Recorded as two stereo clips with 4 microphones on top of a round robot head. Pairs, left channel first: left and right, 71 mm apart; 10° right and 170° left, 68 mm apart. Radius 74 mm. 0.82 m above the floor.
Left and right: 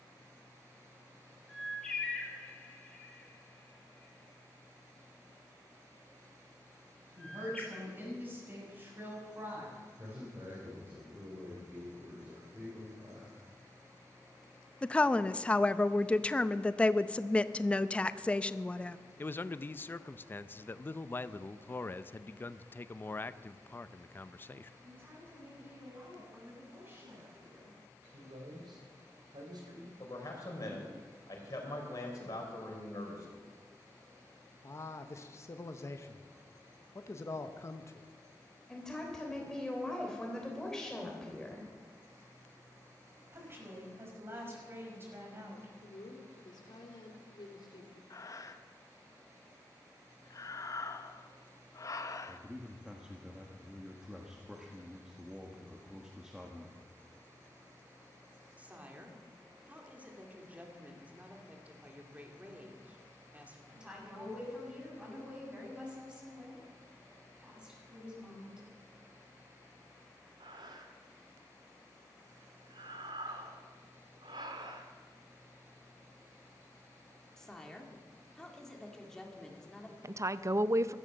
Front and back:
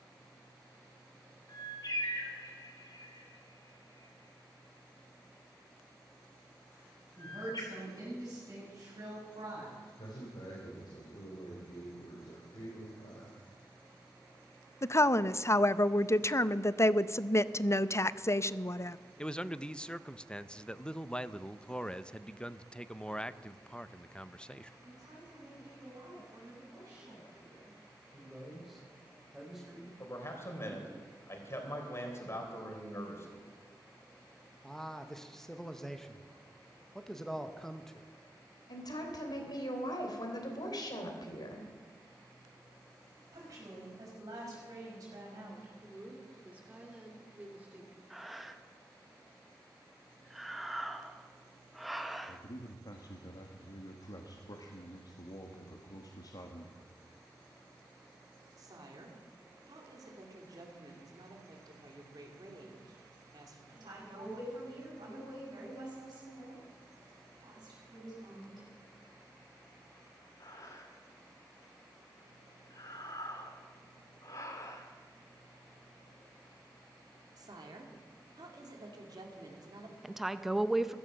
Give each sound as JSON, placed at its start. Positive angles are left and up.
{"t": 1.5, "sound": "a bird", "azimuth_deg": 10, "distance_m": 3.0}
{"t": 7.2, "sound": "a woman speaking", "azimuth_deg": -150, "distance_m": 7.5}
{"t": 10.0, "sound": "a man speaking", "azimuth_deg": -25, "distance_m": 4.0}
{"t": 14.8, "sound": "a woman speaking", "azimuth_deg": 20, "distance_m": 0.6}
{"t": 19.2, "sound": "a man speaking", "azimuth_deg": 60, "distance_m": 0.6}
{"t": 24.8, "sound": "a woman speaking", "azimuth_deg": -150, "distance_m": 8.5}
{"t": 28.1, "sound": "a man speaking", "azimuth_deg": -100, "distance_m": 4.5}
{"t": 30.0, "sound": "a man speaking", "azimuth_deg": 40, "distance_m": 3.5}
{"t": 34.6, "sound": "a man speaking", "azimuth_deg": 75, "distance_m": 1.0}
{"t": 38.7, "sound": "a woman speaking", "azimuth_deg": 10, "distance_m": 3.0}
{"t": 43.3, "sound": "a woman speaking", "azimuth_deg": -145, "distance_m": 5.5}
{"t": 45.8, "sound": "a woman speaking", "azimuth_deg": 105, "distance_m": 2.0}
{"t": 48.1, "sound": "breathing", "azimuth_deg": 85, "distance_m": 1.2}
{"t": 52.3, "sound": "a man speaking", "azimuth_deg": -10, "distance_m": 1.4}
{"t": 58.6, "sound": "a woman speaking", "azimuth_deg": -160, "distance_m": 3.0}
{"t": 63.7, "sound": "a woman speaking", "azimuth_deg": -165, "distance_m": 7.0}
{"t": 70.4, "sound": "breathing", "azimuth_deg": -60, "distance_m": 1.4}
{"t": 77.4, "sound": "a woman speaking", "azimuth_deg": 175, "distance_m": 2.5}
{"t": 80.0, "sound": "a woman speaking", "azimuth_deg": -105, "distance_m": 0.5}